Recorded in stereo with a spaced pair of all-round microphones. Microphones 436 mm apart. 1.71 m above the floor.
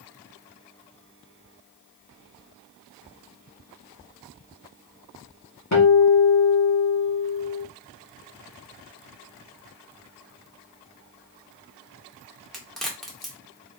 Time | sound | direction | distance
5.7 | a guitar | 40° left (ahead or behind) | 0.7 m
12.5 | a crack | centre (ahead or behind) | 0.8 m